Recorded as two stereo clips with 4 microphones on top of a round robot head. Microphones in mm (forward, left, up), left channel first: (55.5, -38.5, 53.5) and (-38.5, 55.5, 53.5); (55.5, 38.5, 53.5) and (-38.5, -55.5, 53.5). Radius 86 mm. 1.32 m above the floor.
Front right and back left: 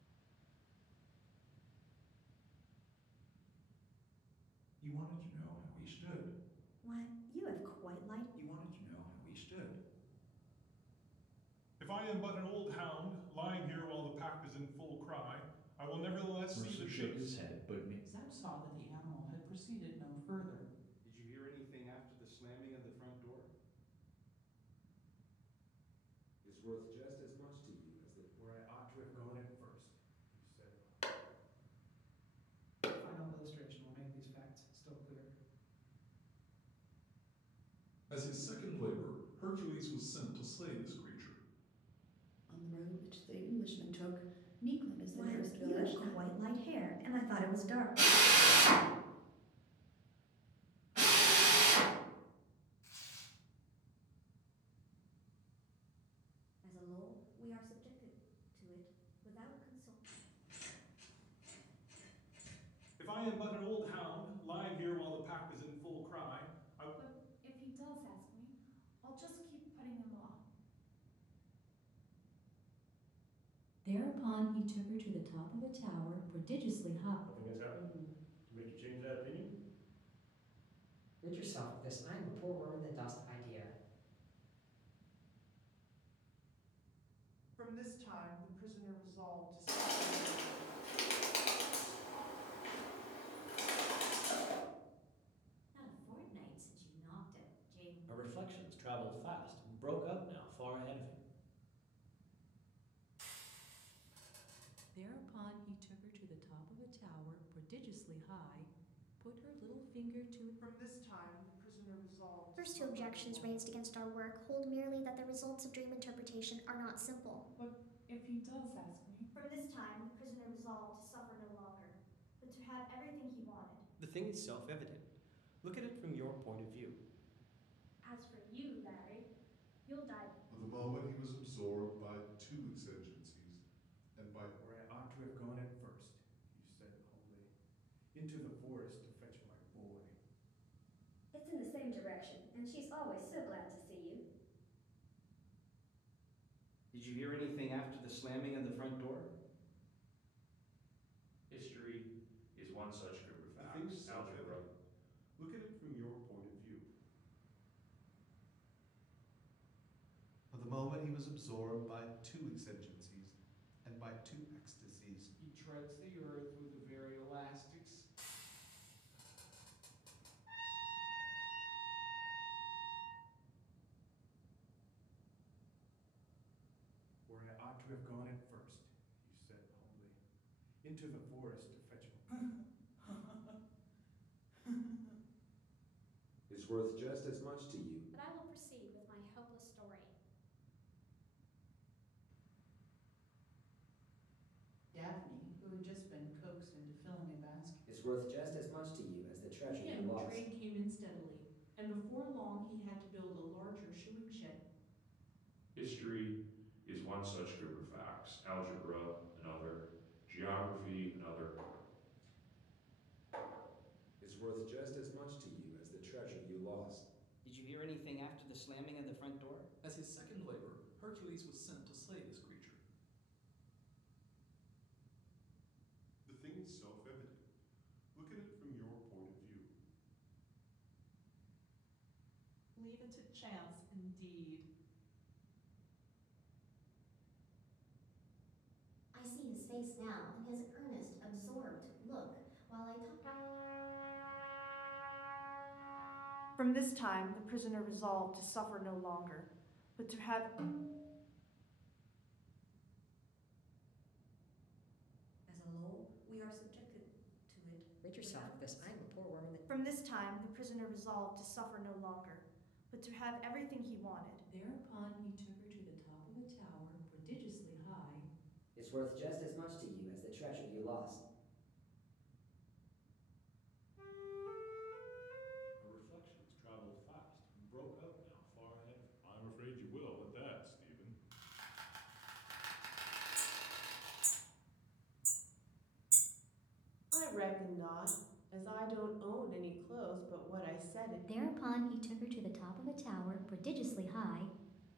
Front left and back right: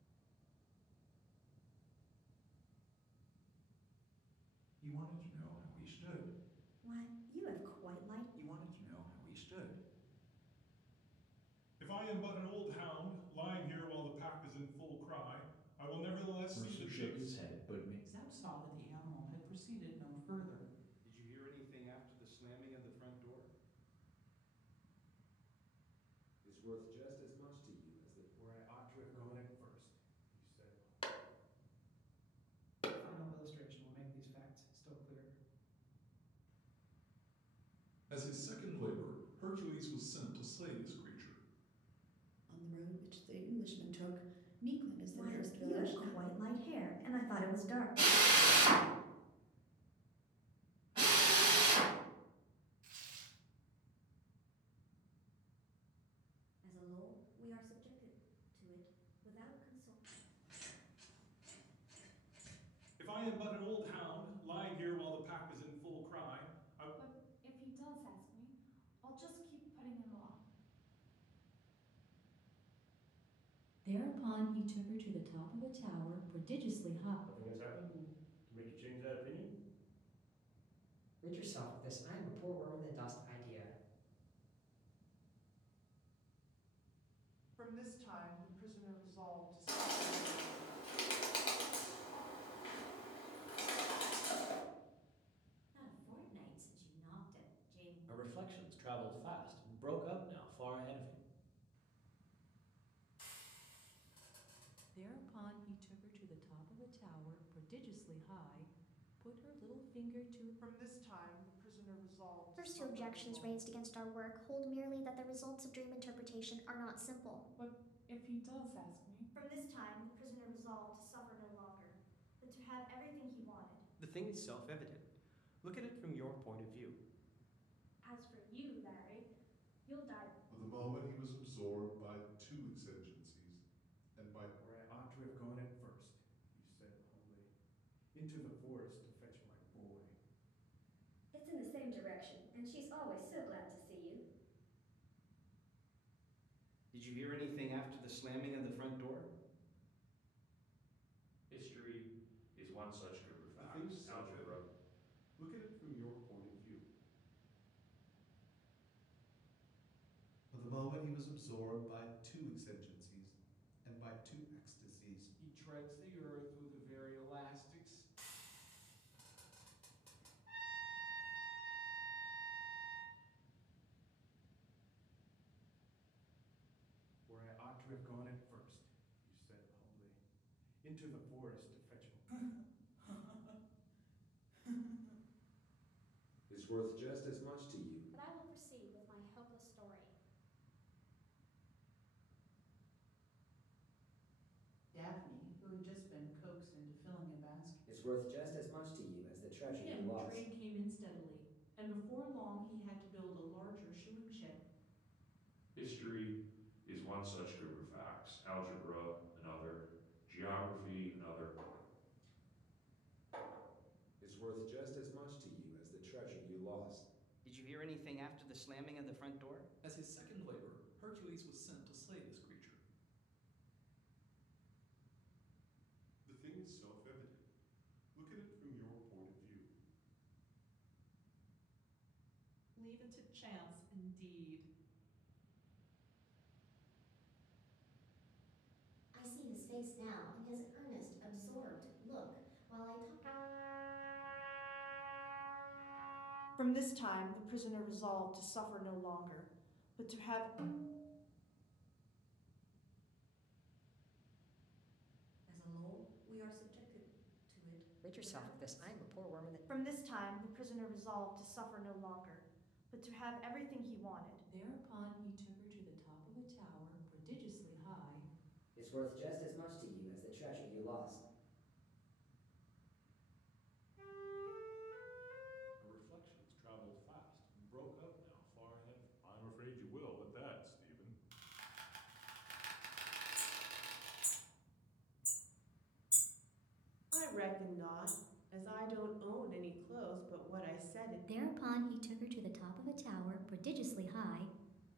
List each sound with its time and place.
4.8 s a man speaking: 140° left, 2 m
6.8 s a woman speaking: 135° right, 0.8 m
8.4 s a man speaking: 65° right, 0.9 m
11.8 s a man speaking: 55° left, 1.0 m
16.5 s a man speaking: 105° left, 0.6 m
18.1 s a woman speaking: 165° right, 1.4 m
21.0 s a man speaking: 155° right, 1.4 m
26.4 s a man speaking: straight behind, 1.5 m
28.4 s a man speaking: 170° left, 0.9 m
31.0 s a clap: 5° right, 0.6 m
32.9 s a man speaking: 145° left, 2 m
38.1 s a man speaking: 110° right, 1.4 m
42.5 s a woman speaking: 125° right, 0.9 m
45.1 s a woman speaking: 120° left, 1.1 m
48.0 s a drill: 170° left, 2.5 m
52.8 s tearing paper: 115° right, 0.6 m
56.6 s a woman speaking: 145° right, 0.6 m
60.0 s a squeak: 45° right, 0.9 m
63.0 s a man speaking: 115° right, 1.2 m
67.0 s a woman speaking: 125° left, 2.5 m
73.8 s a woman speaking: straight behind, 1.3 m
77.3 s a man speaking: 160° left, 1.2 m
81.2 s a man speaking: 170° right, 1.8 m
87.6 s a woman speaking: 140° left, 1.5 m
89.7 s a bird: 5° right, 0.9 m
95.7 s a woman speaking: straight behind, 1.5 m
98.1 s a man speaking: 175° left, 1.1 m
103.2 s frying: 100° left, 2 m
105.0 s a woman speaking: 130° left, 0.5 m
110.6 s a woman speaking: 50° right, 0.6 m
112.6 s a woman speaking: 130° left, 0.5 m
117.6 s a woman speaking: 40° right, 0.6 m
119.3 s a woman speaking: 110° right, 1.3 m
124.0 s a man speaking: 125° left, 0.6 m
128.0 s a woman speaking: 130° left, 2 m
130.5 s a man speaking: 150° left, 2.0 m
134.6 s a man speaking: 115° left, 0.9 m
141.3 s a woman speaking: 115° right, 1.1 m
146.9 s a man speaking: 120° right, 0.9 m
151.5 s a man speaking: 140° left, 1.7 m
153.6 s a man speaking: 120° left, 0.7 m
160.5 s a man speaking: 50° left, 1.0 m
165.4 s a woman speaking: 140° left, 2 m
168.2 s frying: 25° right, 1.1 m
170.5 s a trumpet: straight behind, 2 m
177.3 s a man speaking: 140° left, 1.1 m
182.3 s laughter: 125° right, 1.3 m
186.5 s a man speaking: 65° left, 0.7 m
188.1 s a woman speaking: 155° left, 0.7 m
194.9 s a woman speaking: 105° left, 2 m
197.9 s a man speaking: 150° left, 1.6 m
199.7 s a woman speaking: 120° left, 2 m
205.8 s a man speaking: 110° left, 1.5 m
211.6 s a clink: 160° left, 2 m
214.2 s a man speaking: 160° left, 1.1 m
217.4 s a man speaking: 50° right, 0.6 m
219.8 s a man speaking: 175° right, 0.9 m
226.2 s a man speaking: 130° right, 1.3 m
232.8 s a woman speaking: 160° right, 1.2 m
239.1 s a woman speaking: 150° right, 2 m
243.2 s a trumpet: 105° right, 0.5 m
246.6 s a woman speaking: 25° left, 0.6 m
250.6 s a snare drum: 165° right, 1.3 m
255.5 s a woman speaking: 165° left, 1.2 m
258.0 s a man speaking: 50° right, 0.5 m
259.7 s a woman speaking: 140° left, 0.6 m
264.5 s a woman speaking: 75° right, 1.1 m
268.8 s a man speaking: 90° left, 1.2 m
274.0 s a flute: 120° right, 0.9 m
275.8 s a man speaking: 85° right, 1.1 m
279.2 s a man speaking: 20° right, 0.7 m
281.3 s a squeak: 160° right, 0.5 m
283.4 s hammering: 125° left, 1.9 m
287.1 s a woman speaking: 165° right, 0.7 m
291.3 s a woman speaking: 130° right, 0.5 m